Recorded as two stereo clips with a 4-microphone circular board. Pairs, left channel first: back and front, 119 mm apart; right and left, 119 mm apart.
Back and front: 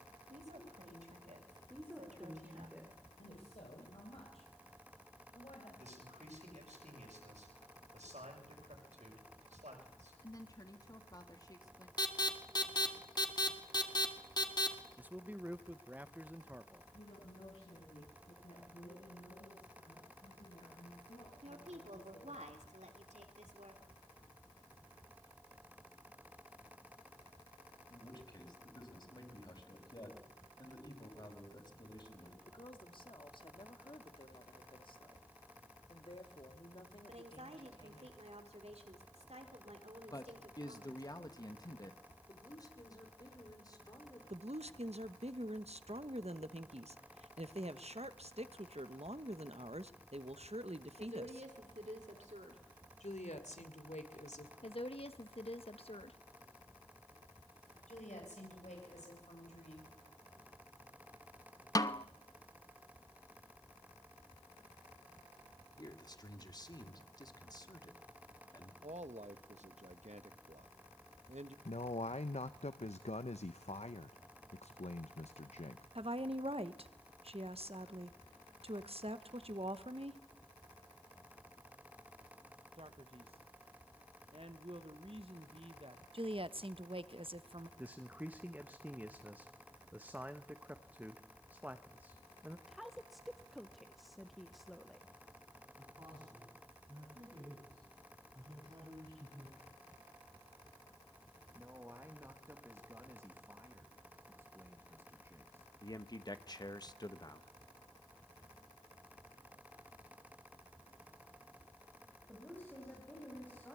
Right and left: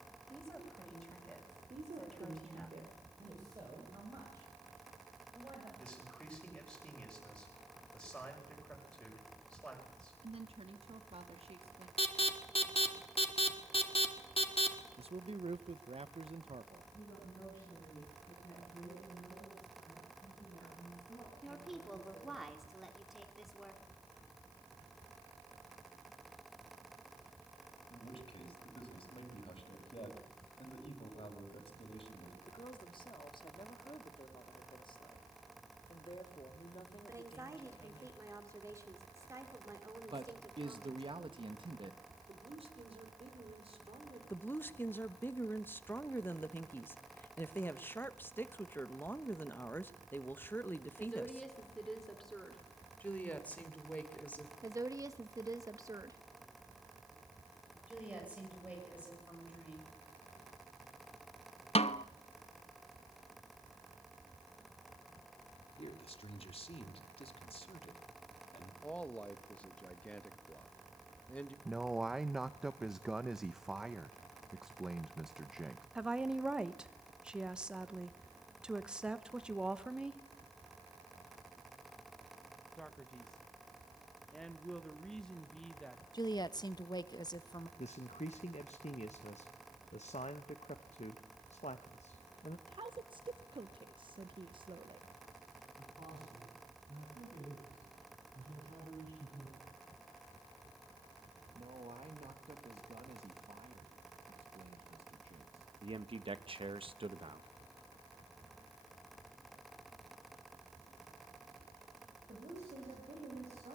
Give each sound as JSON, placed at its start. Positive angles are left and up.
{"t": 0.3, "sound": "a woman speaking", "azimuth_deg": -5, "distance_m": 6.0}
{"t": 1.7, "sound": "a woman speaking", "azimuth_deg": 75, "distance_m": 3.5}
{"t": 3.2, "sound": "a man speaking", "azimuth_deg": 150, "distance_m": 5.0}
{"t": 5.8, "sound": "a man speaking", "azimuth_deg": -10, "distance_m": 6.0}
{"t": 10.2, "sound": "a woman speaking", "azimuth_deg": 120, "distance_m": 1.5}
{"t": 12.0, "sound": "an alarm", "azimuth_deg": -125, "distance_m": 2.0}
{"t": 15.0, "sound": "a man speaking", "azimuth_deg": 75, "distance_m": 0.8}
{"t": 16.9, "sound": "a woman speaking", "azimuth_deg": -155, "distance_m": 9.5}
{"t": 21.4, "sound": "a woman speaking", "azimuth_deg": 0, "distance_m": 3.5}
{"t": 27.9, "sound": "a man speaking", "azimuth_deg": -130, "distance_m": 4.5}
{"t": 32.5, "sound": "a woman speaking", "azimuth_deg": -135, "distance_m": 2.0}
{"t": 37.1, "sound": "a woman speaking", "azimuth_deg": 25, "distance_m": 3.0}
{"t": 40.1, "sound": "a man speaking", "azimuth_deg": 125, "distance_m": 1.7}
{"t": 42.3, "sound": "a woman speaking", "azimuth_deg": 125, "distance_m": 4.0}
{"t": 44.3, "sound": "a woman speaking", "azimuth_deg": -20, "distance_m": 0.9}
{"t": 51.0, "sound": "a woman speaking", "azimuth_deg": -5, "distance_m": 2.5}
{"t": 53.0, "sound": "a woman speaking", "azimuth_deg": -165, "distance_m": 2.5}
{"t": 54.6, "sound": "a woman speaking", "azimuth_deg": 150, "distance_m": 1.3}
{"t": 57.9, "sound": "a woman speaking", "azimuth_deg": 170, "distance_m": 6.0}
{"t": 61.8, "sound": "a snare drum", "azimuth_deg": -120, "distance_m": 0.7}
{"t": 65.8, "sound": "a man speaking", "azimuth_deg": -125, "distance_m": 1.9}
{"t": 68.8, "sound": "a man speaking", "azimuth_deg": -10, "distance_m": 0.9}
{"t": 71.7, "sound": "a man speaking", "azimuth_deg": 175, "distance_m": 0.6}
{"t": 76.0, "sound": "a woman speaking", "azimuth_deg": 10, "distance_m": 1.1}
{"t": 82.8, "sound": "a man speaking", "azimuth_deg": -5, "distance_m": 1.3}
{"t": 86.1, "sound": "a woman speaking", "azimuth_deg": -35, "distance_m": 0.8}
{"t": 87.8, "sound": "a man speaking", "azimuth_deg": -75, "distance_m": 0.7}
{"t": 92.7, "sound": "a woman speaking", "azimuth_deg": 90, "distance_m": 0.7}
{"t": 95.8, "sound": "a man speaking", "azimuth_deg": 55, "distance_m": 9.0}
{"t": 101.5, "sound": "a man speaking", "azimuth_deg": 65, "distance_m": 1.7}
{"t": 105.8, "sound": "a man speaking", "azimuth_deg": 125, "distance_m": 1.0}
{"t": 112.3, "sound": "a woman speaking", "azimuth_deg": 105, "distance_m": 5.5}